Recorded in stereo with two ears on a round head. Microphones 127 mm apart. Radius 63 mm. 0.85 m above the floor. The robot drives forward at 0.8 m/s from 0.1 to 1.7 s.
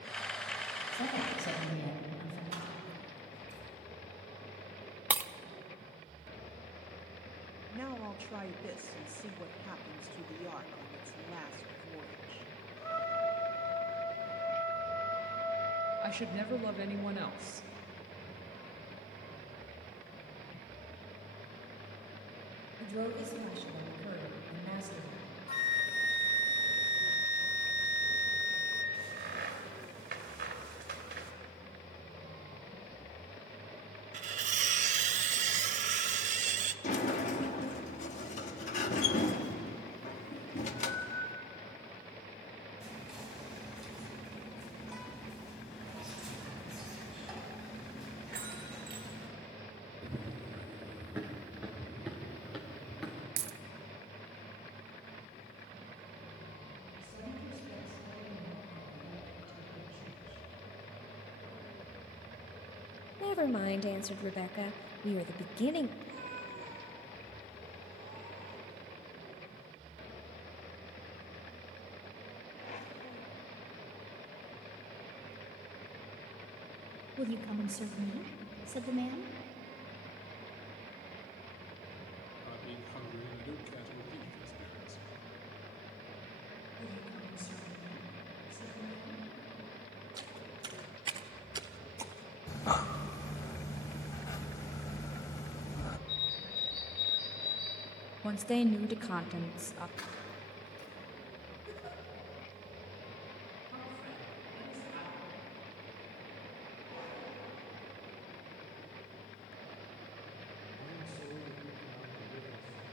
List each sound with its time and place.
0.9 s a woman speaking: 50° left (ahead or behind), 5 m; by 2.4 s 45° left (ahead or behind), 5.5 m
2.5 s keys jangling: 50° right (ahead or behind), 5.5 m
5.1 s breaking glass: 10° right (ahead or behind), 0.6 m
7.7 s a woman speaking: 15° right (ahead or behind), 1.1 m
12.8 s a trumpet: 20° left (ahead or behind), 5.5 m
16.0 s a woman speaking: 65° right (ahead or behind), 1.0 m
22.8 s a woman speaking: 65° right (ahead or behind), 3.5 m
25.5 s a flute: 50° left (ahead or behind), 2.5 m
28.9 s a crack: 85° right, 3 m
34.1 s cutlery clinking: 55° right (ahead or behind), 0.6 m
36.8 s a sliding door: 55° left (ahead or behind), 1.4 m
42.8 s whispering: 5° right (ahead or behind), 6.5 m
48.3 s a bell: 70° right (ahead or behind), 5 m
50.0 s running footsteps: 25° right (ahead or behind), 2.5 m; by 53.3 s 5° left (ahead or behind), 4.5 m
53.4 s a dropped coin: 80° right, 0.7 m
57.0 s a woman speaking: 40° right (ahead or behind), 6 m
63.2 s a woman speaking: 40° left (ahead or behind), 0.7 m
66.0 s a cat meowing: 45° right (ahead or behind), 6 m
72.6 s a squeak: 50° left (ahead or behind), 0.6 m
77.2 s a woman speaking: 45° right (ahead or behind), 1.2 m
82.4 s a man speaking: 45° left (ahead or behind), 2 m
86.8 s a woman speaking: 40° left (ahead or behind), 6.5 m
90.2 s footsteps: 30° right (ahead or behind), 1.7 m; by 92.3 s 15° right (ahead or behind), 1.4 m
92.5 s breathing: 25° left (ahead or behind), 0.8 m
96.1 s a bird: 80° left, 2.5 m
98.2 s a woman speaking: 5° left (ahead or behind), 0.9 m
100.0 s keys jangling: 30° left (ahead or behind), 8 m
101.7 s a giggle: 20° right (ahead or behind), 3.5 m
103.7 s a woman speaking: 60° right (ahead or behind), 8.5 m
106.8 s a squeak: 30° left (ahead or behind), 8 m
110.8 s a man speaking: 40° left (ahead or behind), 3 m